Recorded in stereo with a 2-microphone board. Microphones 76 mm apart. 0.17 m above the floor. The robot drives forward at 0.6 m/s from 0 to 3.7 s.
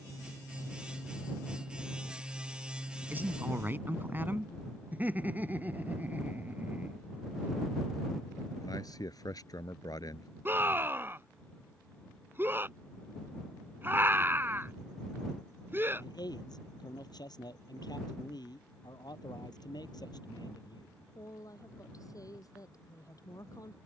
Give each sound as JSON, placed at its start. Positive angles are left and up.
{"t": 3.1, "sound": "a man speaking", "side_deg": -30}
{"t": 4.9, "sound": "laughter", "side_deg": -25}
{"t": 8.6, "sound": "a man speaking", "side_deg": 60}
{"t": 10.4, "sound": "a scream", "side_deg": -30}
{"t": 16.0, "sound": "a man speaking", "side_deg": 70}
{"t": 21.1, "sound": "a woman speaking", "side_deg": 55}